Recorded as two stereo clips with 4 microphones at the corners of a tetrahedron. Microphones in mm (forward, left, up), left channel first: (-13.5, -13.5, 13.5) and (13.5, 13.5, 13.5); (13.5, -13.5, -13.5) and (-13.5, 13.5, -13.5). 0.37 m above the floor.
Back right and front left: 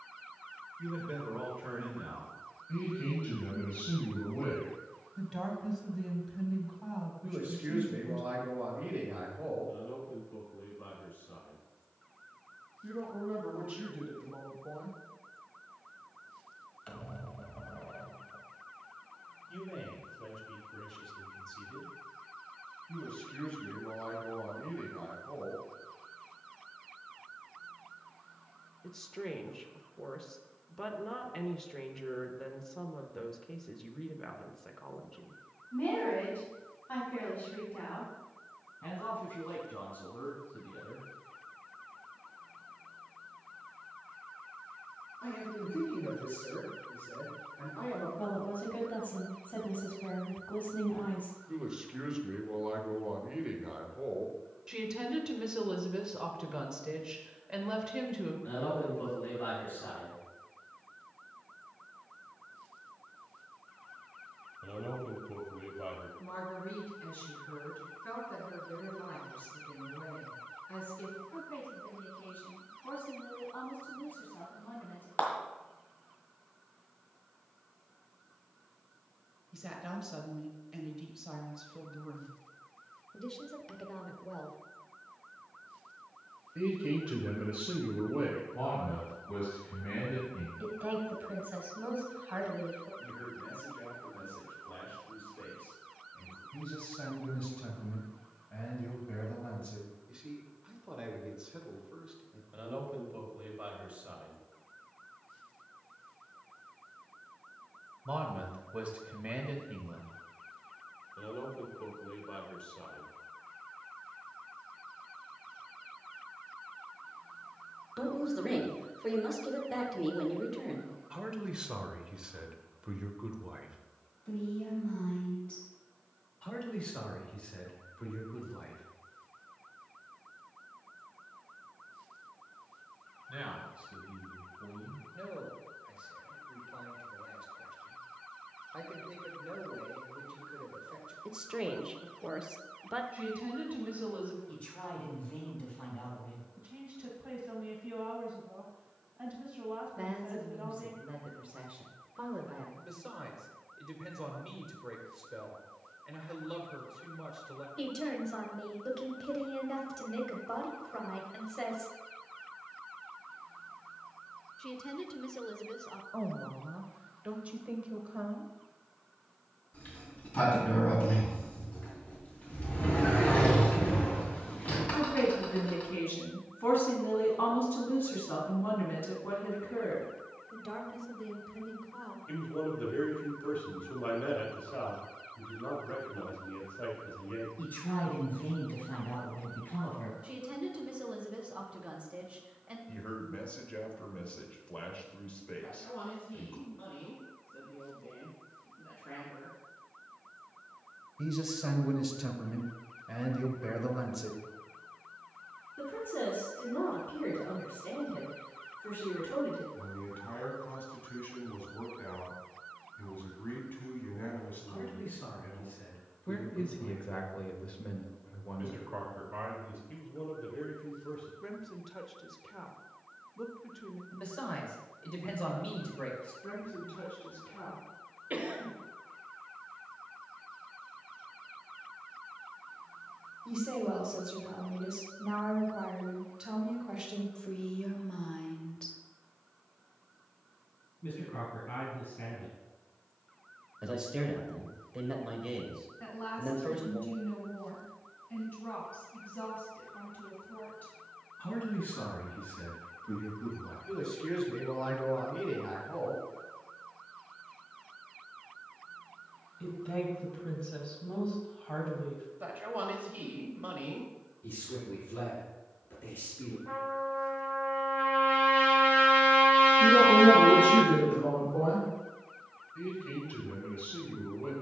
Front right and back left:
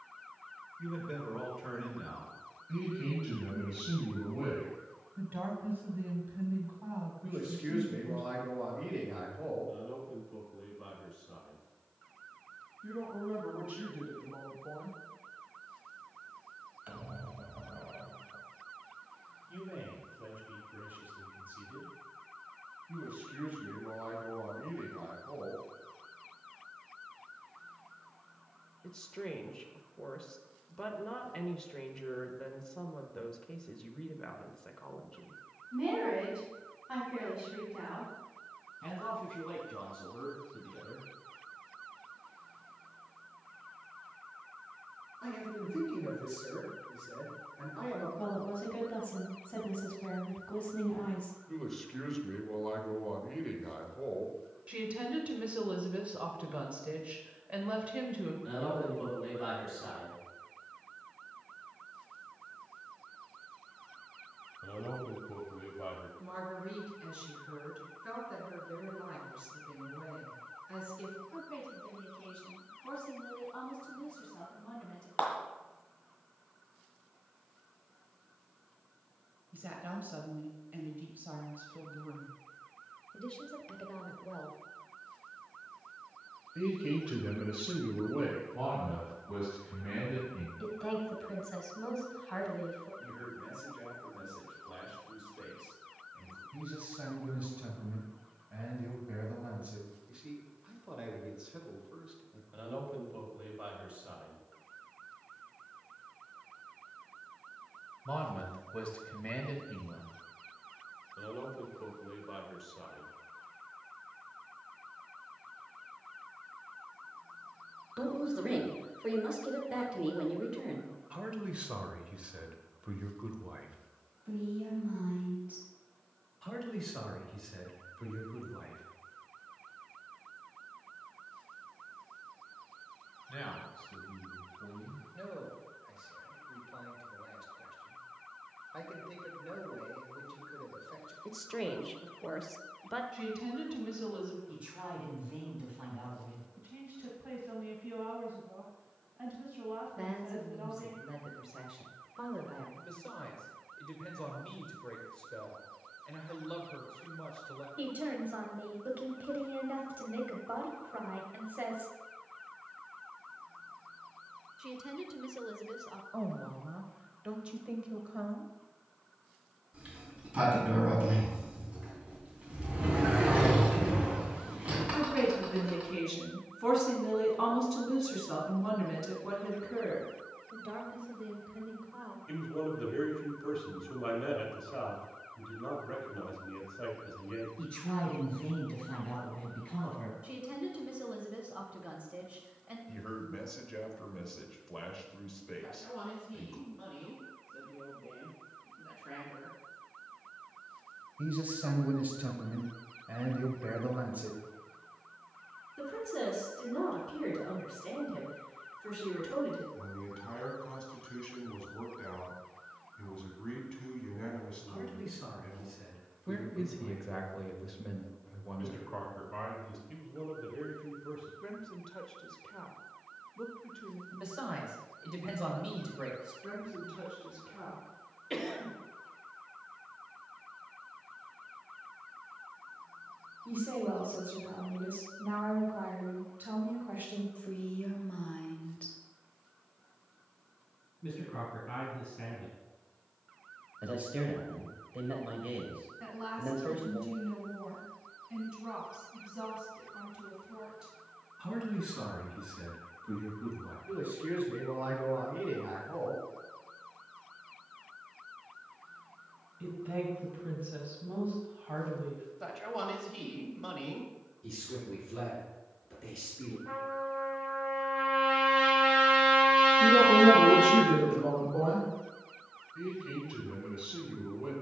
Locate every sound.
0.8 s a man speaking: 50° left, 1.4 m
2.7 s a man speaking: 150° right, 2.5 m
5.2 s a woman speaking: 145° left, 2.5 m
7.2 s a man speaking: 65° left, 1.9 m
9.7 s a man speaking: 125° right, 4.5 m
12.8 s a woman speaking: 85° left, 1.7 m
16.9 s a squeak: 170° left, 1.0 m
19.5 s a man speaking: 155° left, 2 m
22.9 s a man speaking: 175° left, 1.8 m
28.8 s a woman speaking: 80° right, 0.8 m
35.7 s a woman speaking: 160° right, 3 m
38.8 s a man speaking: 110° right, 3.5 m
45.2 s a man speaking: 130° right, 3.5 m
48.2 s a woman speaking: 105° right, 2 m
51.5 s a man speaking: 20° left, 1.0 m
54.7 s a woman speaking: 105° left, 1.5 m
58.4 s a man speaking: 130° right, 3.5 m
64.6 s a man speaking: 25° right, 1.3 m
66.2 s a woman speaking: 160° right, 3.5 m
71.3 s a woman speaking: 115° right, 3.5 m
75.2 s a clap: 95° right, 1.8 m
79.5 s a woman speaking: 120° left, 1.7 m
83.1 s a woman speaking: 70° right, 1.0 m
86.5 s a man speaking: 85° left, 1.3 m
88.5 s a man speaking: 145° right, 3 m
90.6 s a woman speaking: 30° left, 2 m
93.0 s a man speaking: 150° right, 4.5 m
96.5 s a man speaking: straight behind, 3 m
100.1 s a man speaking: 90° left, 1.5 m
102.5 s a man speaking: 85° left, 2 m
108.0 s a man speaking: 10° left, 1.4 m
111.2 s a man speaking: 130° right, 1.2 m
118.0 s a woman speaking: 140° left, 1.4 m
121.1 s a man speaking: 100° left, 1.0 m
124.2 s a woman speaking: 175° right, 2 m
126.4 s a man speaking: 115° right, 1.5 m
133.3 s a man speaking: 10° left, 1.8 m
135.1 s a man speaking: 65° left, 1.6 m
141.2 s a woman speaking: 35° left, 0.8 m
143.1 s a woman speaking: 65° left, 2 m
144.5 s a man speaking: straight behind, 2.5 m
146.6 s a woman speaking: 85° left, 2 m
150.0 s a woman speaking: 70° left, 1.0 m
152.8 s a man speaking: 15° right, 1.6 m
157.8 s a woman speaking: 150° left, 1.5 m
164.6 s a woman speaking: 175° right, 0.9 m
166.1 s a woman speaking: 80° left, 1.2 m
169.7 s a sliding door: 170° right, 2.5 m
174.9 s a woman speaking: 135° right, 3 m
180.5 s a woman speaking: 145° left, 1.3 m
182.3 s a man speaking: 125° right, 1.9 m
187.6 s a man speaking: 105° right, 3 m
190.2 s a woman speaking: 90° left, 1.7 m
192.9 s a man speaking: 120° right, 1.5 m
195.6 s a man speaking: 145° right, 3.5 m
201.2 s a man speaking: 130° left, 1.5 m
205.8 s a woman speaking: 135° right, 4 m
209.8 s a man speaking: 120° right, 2.5 m
214.7 s a man speaking: 135° right, 3 m
216.3 s a man speaking: 135° right, 1.5 m
218.6 s a man speaking: 30° left, 1.9 m
219.9 s a man speaking: 165° right, 1.0 m
221.4 s a woman speaking: 60° right, 0.9 m
224.1 s a man speaking: 165° right, 2.0 m
226.4 s a woman speaking: 160° right, 3.5 m
228.3 s a cough: 40° left, 1.4 m
233.4 s a woman speaking: 115° left, 2.5 m
237.3 s a woman speaking: 75° right, 1.3 m
241.0 s a man speaking: 105° right, 3 m
243.8 s a man speaking: 105° left, 1.6 m
246.0 s a woman speaking: 160° right, 3 m
251.4 s a man speaking: 155° right, 3 m
253.9 s a man speaking: 160° left, 2.5 m
259.6 s a woman speaking: 170° left, 2.5 m
262.4 s a man speaking: 50° left, 1.7 m
264.4 s a man speaking: 135° right, 3.5 m
266.7 s a trumpet: 145° right, 3.5 m
269.8 s a woman speaking: 150° right, 3.5 m
272.8 s a man speaking: 165° right, 3 m